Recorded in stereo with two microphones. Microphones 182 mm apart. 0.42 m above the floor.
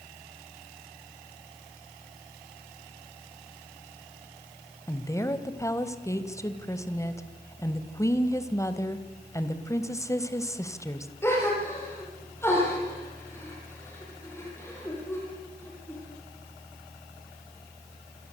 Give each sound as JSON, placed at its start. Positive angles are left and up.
{"t": 4.9, "sound": "a woman speaking", "side_deg": 15, "distance_m": 1.8}
{"t": 11.2, "sound": "a gasp", "side_deg": 15, "distance_m": 8.5}